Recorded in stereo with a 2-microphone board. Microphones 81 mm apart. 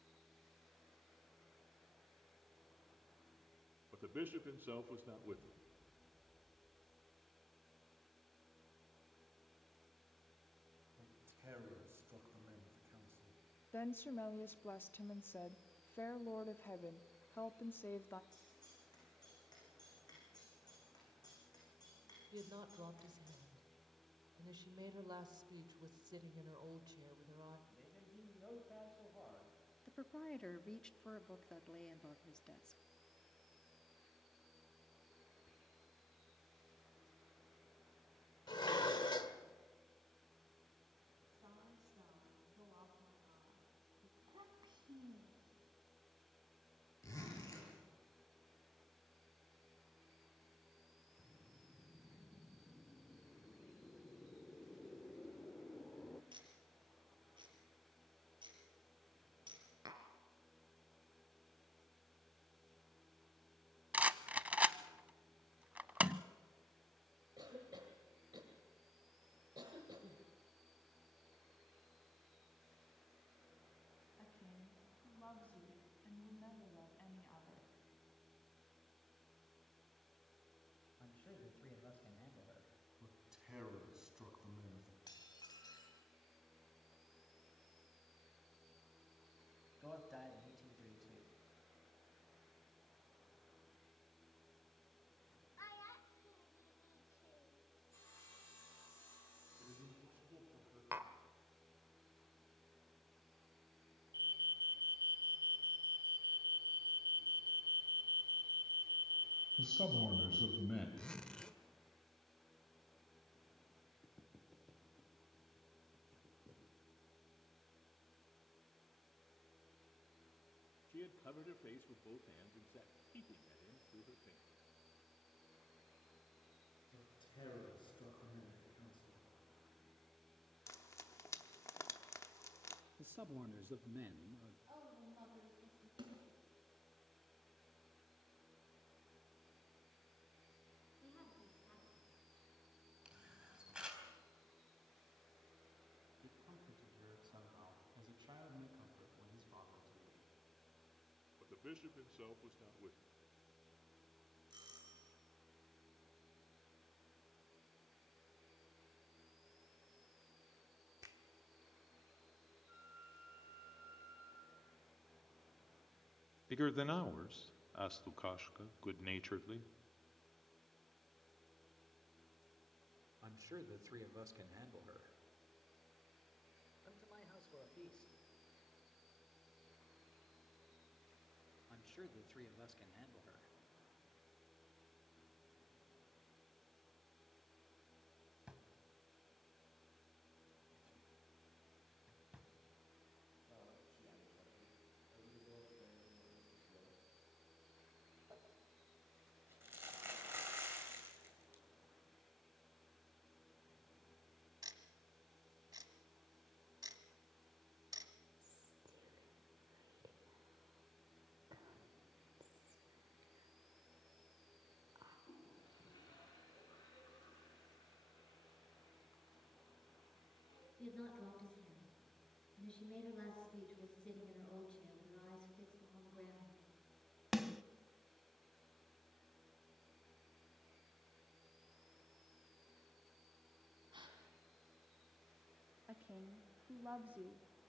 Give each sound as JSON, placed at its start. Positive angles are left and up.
{"t": 3.9, "sound": "a man speaking", "side_deg": -25, "distance_m": 1.2}
{"t": 5.3, "sound": "an explosion", "side_deg": -65, "distance_m": 3.0}
{"t": 11.0, "sound": "a man speaking", "side_deg": -30, "distance_m": 3.5}
{"t": 13.7, "sound": "a woman speaking", "side_deg": 25, "distance_m": 0.6}
{"t": 18.3, "sound": "scissors", "side_deg": 55, "distance_m": 8.0}
{"t": 22.3, "sound": "a woman speaking", "side_deg": -65, "distance_m": 1.9}
{"t": 27.7, "sound": "a man speaking", "side_deg": 5, "distance_m": 3.0}
{"t": 29.9, "sound": "a woman speaking", "side_deg": 10, "distance_m": 0.9}
{"t": 35.5, "sound": "whispering", "side_deg": 5, "distance_m": 0.9}
{"t": 38.5, "sound": "dishes clattering", "side_deg": 70, "distance_m": 1.3}
{"t": 41.3, "sound": "a woman speaking", "side_deg": -50, "distance_m": 6.0}
{"t": 44.2, "sound": "a child speaking", "side_deg": -75, "distance_m": 2.5}
{"t": 47.0, "sound": "a zipper", "side_deg": 40, "distance_m": 6.0}
{"t": 51.2, "sound": "a whoosh", "side_deg": 20, "distance_m": 0.8}
{"t": 56.3, "sound": "ticking", "side_deg": -85, "distance_m": 4.0}
{"t": 59.9, "sound": "tapping", "side_deg": -55, "distance_m": 2.0}
{"t": 63.9, "sound": "a rattle", "side_deg": -20, "distance_m": 0.6}
{"t": 67.4, "sound": "a cough", "side_deg": -60, "distance_m": 2.5}
{"t": 74.2, "sound": "a woman speaking", "side_deg": 20, "distance_m": 3.5}
{"t": 81.0, "sound": "a man speaking", "side_deg": 20, "distance_m": 2.5}
{"t": 83.0, "sound": "a man speaking", "side_deg": -5, "distance_m": 4.5}
{"t": 85.1, "sound": "dishes clattering", "side_deg": 60, "distance_m": 3.0}
{"t": 89.8, "sound": "a man speaking", "side_deg": 0, "distance_m": 3.5}
{"t": 95.6, "sound": "a child speaking", "side_deg": 40, "distance_m": 1.2}
{"t": 97.9, "sound": "sawing", "side_deg": 40, "distance_m": 9.5}
{"t": 99.6, "sound": "a man speaking", "side_deg": -20, "distance_m": 7.5}
{"t": 100.9, "sound": "tapping", "side_deg": -30, "distance_m": 1.2}
{"t": 104.1, "sound": "an alarm", "side_deg": -45, "distance_m": 1.1}
{"t": 109.6, "sound": "a man speaking", "side_deg": 10, "distance_m": 2.0}
{"t": 111.0, "sound": "a zipper", "side_deg": 10, "distance_m": 1.1}
{"t": 114.0, "sound": "footsteps", "side_deg": 10, "distance_m": 3.5}
{"t": 120.9, "sound": "a man speaking", "side_deg": 25, "distance_m": 0.9}
{"t": 126.9, "sound": "a man speaking", "side_deg": 75, "distance_m": 8.0}
{"t": 130.7, "sound": "frying", "side_deg": 40, "distance_m": 1.0}
{"t": 133.0, "sound": "a man speaking", "side_deg": -25, "distance_m": 0.7}
{"t": 134.7, "sound": "a woman speaking", "side_deg": -50, "distance_m": 3.5}
{"t": 136.0, "sound": "a snare drum", "side_deg": -75, "distance_m": 4.5}
{"t": 141.0, "sound": "a woman speaking", "side_deg": 15, "distance_m": 5.5}
{"t": 143.1, "sound": "a camera shutter", "side_deg": -10, "distance_m": 4.0}
{"t": 146.2, "sound": "a man speaking", "side_deg": -70, "distance_m": 5.0}
{"t": 151.4, "sound": "a man speaking", "side_deg": -10, "distance_m": 1.0}
{"t": 154.5, "sound": "a doorbell", "side_deg": -60, "distance_m": 3.5}
{"t": 161.0, "sound": "a finger snap", "side_deg": -45, "distance_m": 1.4}
{"t": 162.7, "sound": "a flute", "side_deg": -15, "distance_m": 8.5}
{"t": 166.5, "sound": "a man speaking", "side_deg": 5, "distance_m": 0.6}
{"t": 173.2, "sound": "a man speaking", "side_deg": -45, "distance_m": 1.6}
{"t": 176.8, "sound": "a man speaking", "side_deg": 10, "distance_m": 2.0}
{"t": 181.7, "sound": "a man speaking", "side_deg": 5, "distance_m": 1.2}
{"t": 188.5, "sound": "a drawer", "side_deg": -15, "distance_m": 1.8}
{"t": 193.5, "sound": "a man speaking", "side_deg": 10, "distance_m": 4.0}
{"t": 198.3, "sound": "crumpling", "side_deg": -30, "distance_m": 3.5}
{"t": 204.6, "sound": "ticking", "side_deg": -55, "distance_m": 1.2}
{"t": 208.4, "sound": "whispering", "side_deg": -60, "distance_m": 1.7}
{"t": 215.3, "sound": "a toilet flushing", "side_deg": 65, "distance_m": 6.5}
{"t": 220.8, "sound": "a woman speaking", "side_deg": 10, "distance_m": 8.0}
{"t": 227.3, "sound": "a snare drum", "side_deg": -5, "distance_m": 0.5}
{"t": 233.9, "sound": "a gasp", "side_deg": -80, "distance_m": 4.0}
{"t": 235.9, "sound": "a woman speaking", "side_deg": -20, "distance_m": 0.9}